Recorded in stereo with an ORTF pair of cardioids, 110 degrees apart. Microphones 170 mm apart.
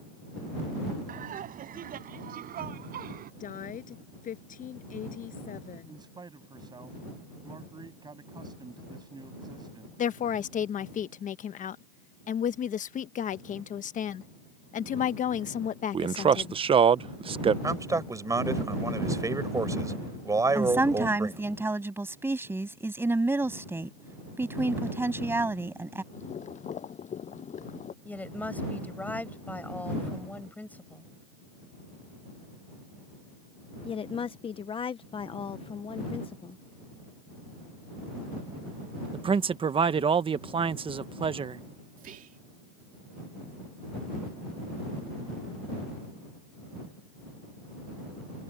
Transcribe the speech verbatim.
Died fifteen eighty-seven. In spite of herself, Marguerite got accustomed to this new existence. Therefore I stayed my feet to make him out, and with me the sweet guide came to a stand, and to my going somewhat back we entrust the shard. Comstock was mounted on one of his favorite horses, while I and rode sometimes Old the intelligible species is in a middle state between potentiality and act. Yet it must be derived by all from one principle. Yet it must be derived by all from one principle. The prince had provided all the appliances of pleasure. V.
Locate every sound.
1.1 s laughter: 55° right; by 3.3 s 60° right
3.4 s a woman speaking: 50° left
5.9 s a man speaking: 25° right
10.0 s a woman speaking: 50° left
15.9 s a man speaking: 30° right
17.6 s a man speaking: 20° right
20.6 s a woman speaking: 15° right
26.1 s boiling: 45° left
28.1 s a woman speaking: 10° left
33.9 s a woman speaking: 35° left
39.1 s a man speaking: 30° right
42.0 s whispering: 55° right